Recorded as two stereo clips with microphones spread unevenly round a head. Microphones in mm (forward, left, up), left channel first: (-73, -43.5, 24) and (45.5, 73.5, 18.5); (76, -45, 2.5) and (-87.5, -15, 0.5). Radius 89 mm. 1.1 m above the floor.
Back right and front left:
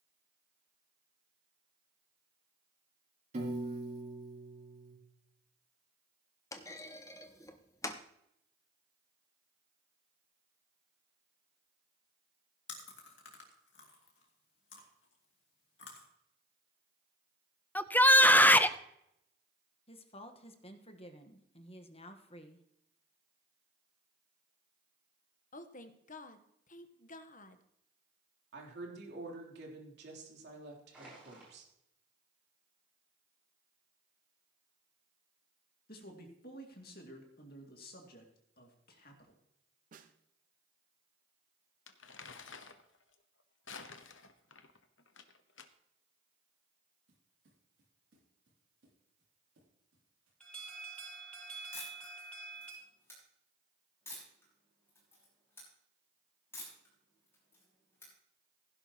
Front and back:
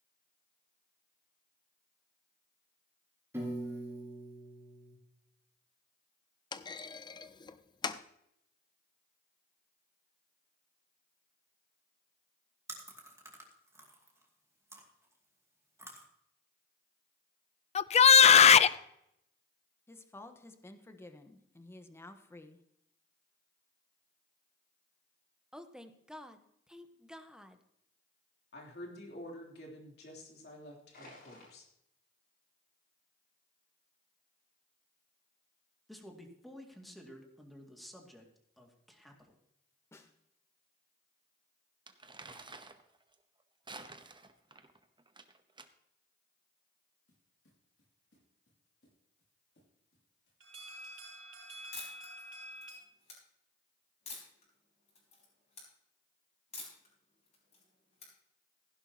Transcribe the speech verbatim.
Oh, God! His fault has been forgiven, and he is now free. Oh, thank God! Thank God! I heard the order given just as I left headquarters. This will be fully considered under the subject of capital.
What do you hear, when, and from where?
3.3 s a piano: 90° left, 4 m
6.5 s a clunk: 65° right, 0.6 m
12.7 s chewing: 120° right, 2.5 m
17.8 s a shout: 55° right, 0.6 m
19.9 s a woman speaking: 85° right, 1.2 m
25.5 s a woman speaking: 105° right, 1.0 m
28.5 s a woman speaking: 25° left, 3.5 m
30.9 s crushing: 40° right, 7 m
35.9 s a man speaking: 100° right, 2.5 m
39.9 s a snare drum: 60° left, 0.9 m
41.9 s crumpling: 130° right, 0.9 m
47.1 s footsteps: 15° left, 6 m; by 50.3 s 25° left, 9.5 m
50.4 s an alarm: 140° left, 5.5 m
51.7 s a camera shutter: 60° right, 5.5 m